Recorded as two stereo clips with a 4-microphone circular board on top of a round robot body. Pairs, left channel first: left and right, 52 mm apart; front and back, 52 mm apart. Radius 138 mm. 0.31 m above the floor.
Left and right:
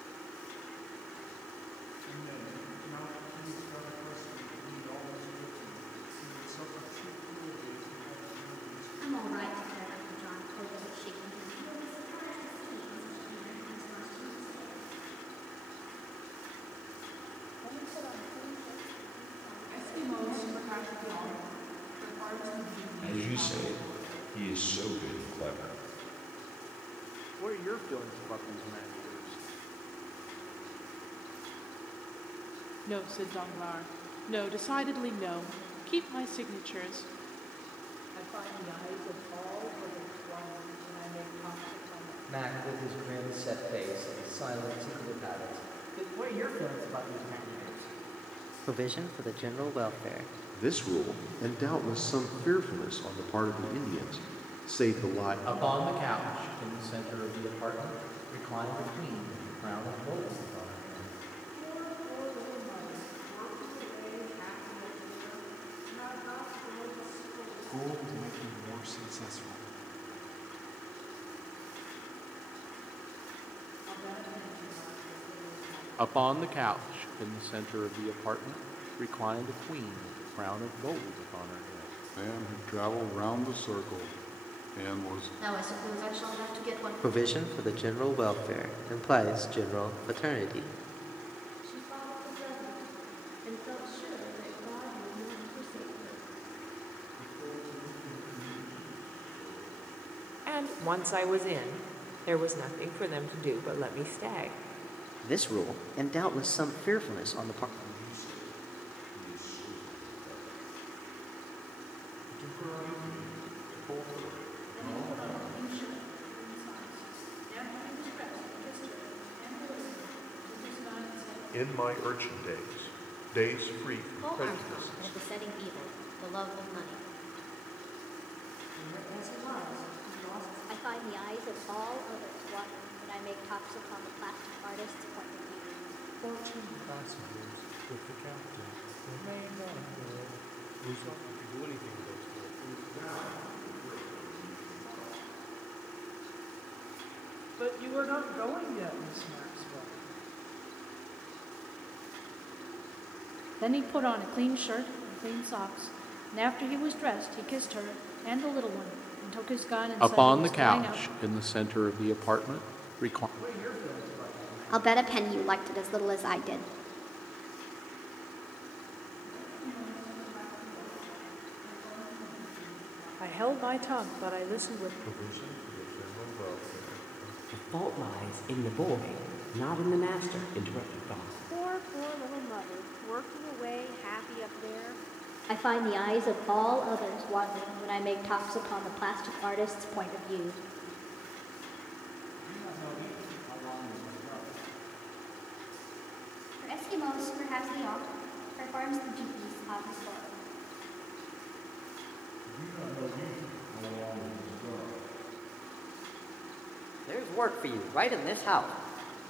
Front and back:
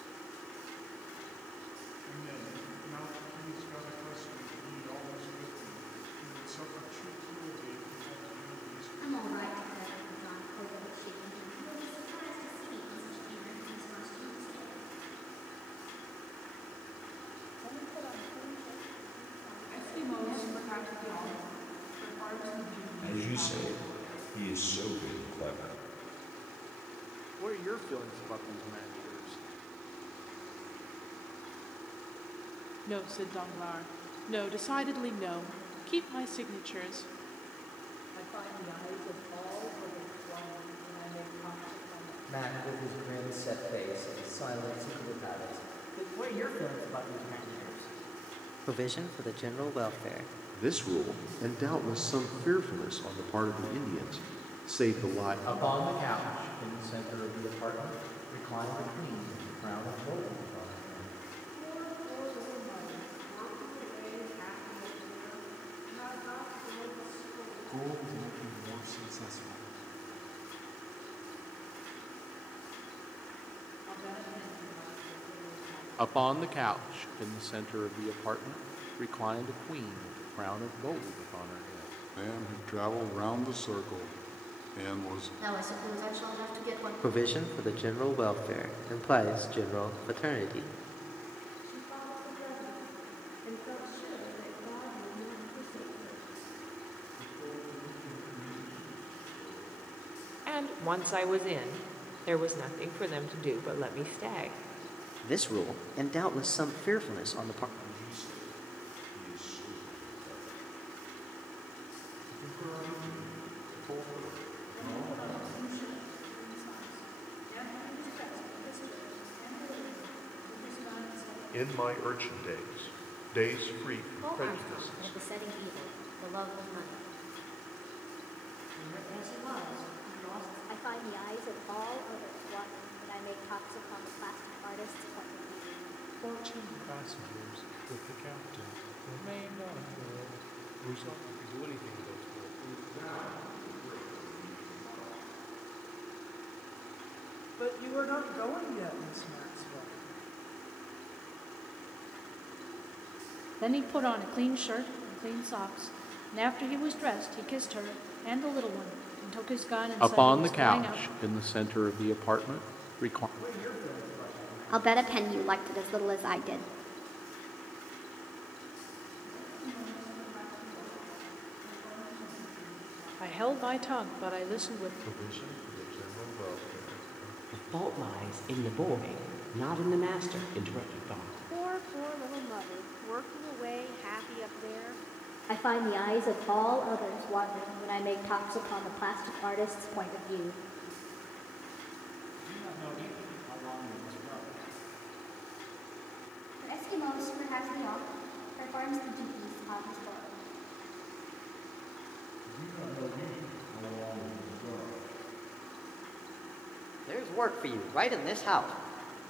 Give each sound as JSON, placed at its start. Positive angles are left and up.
{"t": 2.1, "sound": "a man speaking", "azimuth_deg": 95, "distance_m": 4.0}
{"t": 9.0, "sound": "a woman speaking", "azimuth_deg": 5, "distance_m": 5.0}
{"t": 11.6, "sound": "a woman speaking", "azimuth_deg": 90, "distance_m": 6.0}
{"t": 17.6, "sound": "a woman speaking", "azimuth_deg": 60, "distance_m": 2.0}
{"t": 19.6, "sound": "a woman speaking", "azimuth_deg": -45, "distance_m": 4.0}
{"t": 23.0, "sound": "a man speaking", "azimuth_deg": 25, "distance_m": 3.0}
{"t": 27.4, "sound": "a man speaking", "azimuth_deg": 80, "distance_m": 1.5}
{"t": 32.9, "sound": "a woman speaking", "azimuth_deg": 55, "distance_m": 1.1}
{"t": 38.1, "sound": "a woman speaking", "azimuth_deg": -15, "distance_m": 2.0}
{"t": 42.3, "sound": "a man speaking", "azimuth_deg": -25, "distance_m": 3.5}
{"t": 46.2, "sound": "a man speaking", "azimuth_deg": -45, "distance_m": 3.0}
{"t": 48.7, "sound": "a man speaking", "azimuth_deg": -80, "distance_m": 0.9}
{"t": 50.5, "sound": "a man speaking", "azimuth_deg": 130, "distance_m": 1.5}
{"t": 55.5, "sound": "a man speaking", "azimuth_deg": 10, "distance_m": 3.0}
{"t": 61.6, "sound": "a woman speaking", "azimuth_deg": 50, "distance_m": 6.5}
{"t": 67.7, "sound": "a man speaking", "azimuth_deg": -175, "distance_m": 3.0}
{"t": 73.8, "sound": "a woman speaking", "azimuth_deg": 65, "distance_m": 8.0}
{"t": 76.0, "sound": "a man speaking", "azimuth_deg": -110, "distance_m": 0.9}
{"t": 82.2, "sound": "a man speaking", "azimuth_deg": 70, "distance_m": 1.2}
{"t": 85.4, "sound": "a woman speaking", "azimuth_deg": -160, "distance_m": 5.0}
{"t": 87.0, "sound": "a man speaking", "azimuth_deg": 30, "distance_m": 1.3}
{"t": 91.6, "sound": "a woman speaking", "azimuth_deg": 5, "distance_m": 7.0}
{"t": 97.2, "sound": "a man speaking", "azimuth_deg": 60, "distance_m": 9.0}
{"t": 100.5, "sound": "a woman speaking", "azimuth_deg": -120, "distance_m": 1.4}
{"t": 105.2, "sound": "a man speaking", "azimuth_deg": 55, "distance_m": 1.1}
{"t": 107.8, "sound": "a man speaking", "azimuth_deg": 105, "distance_m": 3.0}
{"t": 112.3, "sound": "a man speaking", "azimuth_deg": 180, "distance_m": 9.0}
{"t": 114.7, "sound": "a woman speaking", "azimuth_deg": -25, "distance_m": 6.5}
{"t": 121.5, "sound": "a man speaking", "azimuth_deg": 50, "distance_m": 1.7}
{"t": 124.2, "sound": "a woman speaking", "azimuth_deg": 155, "distance_m": 2.5}
{"t": 128.8, "sound": "a woman speaking", "azimuth_deg": 115, "distance_m": 5.0}
{"t": 130.7, "sound": "a woman speaking", "azimuth_deg": -20, "distance_m": 1.8}
{"t": 136.2, "sound": "a woman speaking", "azimuth_deg": -105, "distance_m": 2.0}
{"t": 141.3, "sound": "a man speaking", "azimuth_deg": 50, "distance_m": 1.9}
{"t": 142.6, "sound": "a man speaking", "azimuth_deg": 40, "distance_m": 6.0}
{"t": 147.6, "sound": "a woman speaking", "azimuth_deg": -30, "distance_m": 2.0}
{"t": 153.6, "sound": "a woman speaking", "azimuth_deg": -130, "distance_m": 1.2}
{"t": 160.0, "sound": "a man speaking", "azimuth_deg": 25, "distance_m": 0.9}
{"t": 163.4, "sound": "a man speaking", "azimuth_deg": -15, "distance_m": 5.0}
{"t": 164.7, "sound": "a woman speaking", "azimuth_deg": 150, "distance_m": 1.2}
{"t": 169.2, "sound": "a woman speaking", "azimuth_deg": 110, "distance_m": 5.0}
{"t": 173.2, "sound": "a woman speaking", "azimuth_deg": -110, "distance_m": 1.2}
{"t": 175.1, "sound": "a man speaking", "azimuth_deg": 70, "distance_m": 2.5}
{"t": 177.5, "sound": "a woman speaking", "azimuth_deg": 120, "distance_m": 1.5}
{"t": 181.5, "sound": "a woman speaking", "azimuth_deg": 130, "distance_m": 1.2}
{"t": 185.5, "sound": "a woman speaking", "azimuth_deg": 15, "distance_m": 1.3}
{"t": 192.4, "sound": "a man speaking", "azimuth_deg": 100, "distance_m": 4.5}
{"t": 196.6, "sound": "a woman speaking", "azimuth_deg": 10, "distance_m": 3.5}
{"t": 202.5, "sound": "a man speaking", "azimuth_deg": -5, "distance_m": 5.0}
{"t": 207.1, "sound": "a man speaking", "azimuth_deg": 60, "distance_m": 1.4}